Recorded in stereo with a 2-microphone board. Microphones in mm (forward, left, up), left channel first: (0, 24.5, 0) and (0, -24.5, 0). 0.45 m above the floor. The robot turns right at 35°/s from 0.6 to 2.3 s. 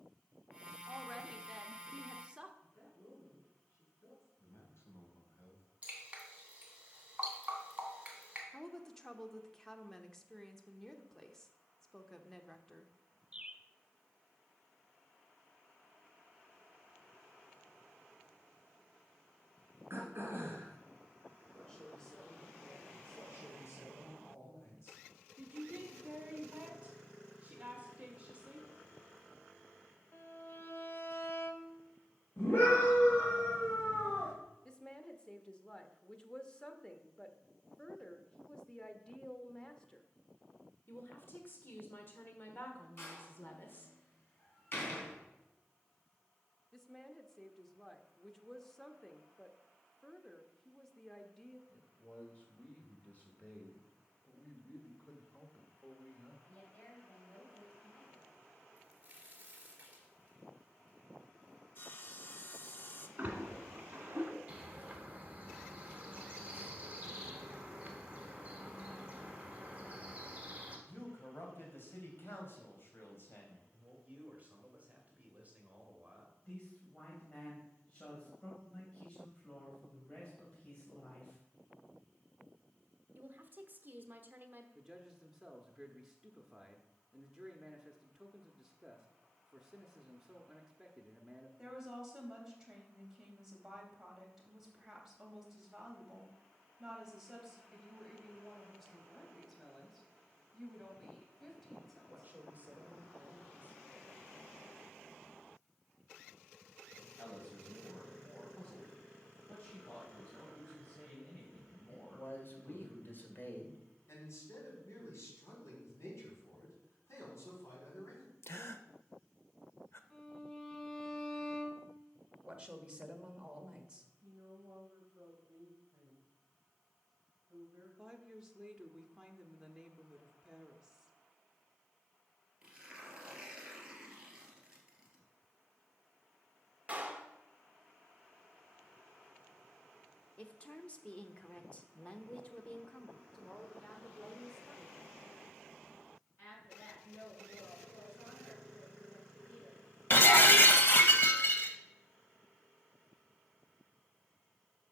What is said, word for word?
already, then he had suffered. That woman, she felt the maximum of health. How about the trouble that the cattlemen experienced when near the place? Spoke up Ned Rector. Did you get very wet? She asked anxiously. This man had saved his life, which was something, but further, he was the ideal master. You will have to excuse my turning my back on you, Missus Levis. This man had saved his life, which was something, but further, he was the ideal. It was we who disobeyed, but we really couldn't help it, were we not? Yet there had been no good You corrupted the city council, shrilled Samuel. Won't you or some of us have to be listening all the while? This white man shall scrub my kitchen floor for the rest of his life. You will have to excuse my turning my... The judges themselves appeared to be stupefied, and the jury manifested tokens of disgust for cynicism so unexpected in a man of... There was also much training that came as a byproduct and was perhaps almost as valuable, not as a substitute. If you were eating one of Mister Bradley's melons, you would only eat fifteen cents. What shall we say? Alice was more and more puzzled. What she thought was no use in saying anything more. It was we who disobeyed. And instead of merely struggling with nature for it, they also find other ends. What shall be said among all knights? We no longer felt anything. Five years later, we find them in the neighborhood of Paris. If terms be incorrect, language will be incumbent. Tomorrow we found the bloody sky. After that, no more, of course, on earth will be either.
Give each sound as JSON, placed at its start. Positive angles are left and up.
{"t": 0.9, "sound": "a woman speaking", "side_deg": -5, "distance_m": 0.9}
{"t": 2.6, "sound": "a woman speaking", "side_deg": 65, "distance_m": 5.0}
{"t": 4.4, "sound": "a man speaking", "side_deg": 70, "distance_m": 2.5}
{"t": 5.8, "sound": "dripping", "side_deg": -25, "distance_m": 2.5}
{"t": 8.5, "sound": "a woman speaking", "side_deg": 10, "distance_m": 0.7}
{"t": 13.3, "sound": "a bird", "side_deg": -20, "distance_m": 0.6}
{"t": 19.9, "sound": "throat clearing", "side_deg": -50, "distance_m": 3.0}
{"t": 21.5, "sound": "a woman speaking", "side_deg": 15, "distance_m": 4.5}
{"t": 23.1, "sound": "a woman speaking", "side_deg": 70, "distance_m": 2.5}
{"t": 25.4, "sound": "a woman speaking", "side_deg": -30, "distance_m": 1.2}
{"t": 30.1, "sound": "a violin", "side_deg": 50, "distance_m": 0.7}
{"t": 32.4, "sound": "a scream", "side_deg": 50, "distance_m": 2.0}
{"t": 34.6, "sound": "a woman speaking", "side_deg": 20, "distance_m": 0.9}
{"t": 40.9, "sound": "a woman speaking", "side_deg": 45, "distance_m": 1.1}
{"t": 43.0, "sound": "a door slam", "side_deg": 50, "distance_m": 3.5}
{"t": 46.7, "sound": "a woman speaking", "side_deg": 10, "distance_m": 0.8}
{"t": 51.7, "sound": "a man speaking", "side_deg": 25, "distance_m": 1.1}
{"t": 56.4, "sound": "a woman speaking", "side_deg": 35, "distance_m": 2.5}
{"t": 58.8, "sound": "a crack", "side_deg": -30, "distance_m": 3.0}
{"t": 61.8, "sound": "sawing", "side_deg": 45, "distance_m": 0.6}
{"t": 63.2, "sound": "a splash", "side_deg": -35, "distance_m": 1.7}
{"t": 64.5, "sound": "a bird", "side_deg": -30, "distance_m": 1.5}
{"t": 70.9, "sound": "a man speaking", "side_deg": 50, "distance_m": 3.0}
{"t": 73.7, "sound": "a man speaking", "side_deg": -30, "distance_m": 1.9}
{"t": 76.4, "sound": "a man speaking", "side_deg": 20, "distance_m": 2.5}
{"t": 83.2, "sound": "a woman speaking", "side_deg": -40, "distance_m": 0.9}
{"t": 84.8, "sound": "a man speaking", "side_deg": -10, "distance_m": 0.8}
{"t": 91.6, "sound": "a woman speaking", "side_deg": -10, "distance_m": 2.5}
{"t": 97.7, "sound": "a woman speaking", "side_deg": 5, "distance_m": 2.5}
{"t": 102.1, "sound": "a woman speaking", "side_deg": -35, "distance_m": 1.4}
{"t": 107.2, "sound": "a man speaking", "side_deg": 25, "distance_m": 2.5}
{"t": 111.9, "sound": "a man speaking", "side_deg": 45, "distance_m": 1.9}
{"t": 114.1, "sound": "a man speaking", "side_deg": 70, "distance_m": 4.0}
{"t": 118.4, "sound": "a gasp", "side_deg": 60, "distance_m": 0.6}
{"t": 120.1, "sound": "a violin", "side_deg": 20, "distance_m": 2.5}
{"t": 122.5, "sound": "a woman speaking", "side_deg": -20, "distance_m": 1.4}
{"t": 124.2, "sound": "a woman speaking", "side_deg": -45, "distance_m": 2.0}
{"t": 128.0, "sound": "a woman speaking", "side_deg": -10, "distance_m": 0.9}
{"t": 132.6, "sound": "tearing paper", "side_deg": -20, "distance_m": 2.0}
{"t": 136.9, "sound": "a clap", "side_deg": -30, "distance_m": 1.1}
{"t": 140.4, "sound": "a woman speaking", "side_deg": 25, "distance_m": 0.8}
{"t": 143.3, "sound": "a woman speaking", "side_deg": 15, "distance_m": 1.1}
{"t": 146.4, "sound": "a woman speaking", "side_deg": 55, "distance_m": 4.0}
{"t": 150.1, "sound": "breaking glass", "side_deg": 50, "distance_m": 0.9}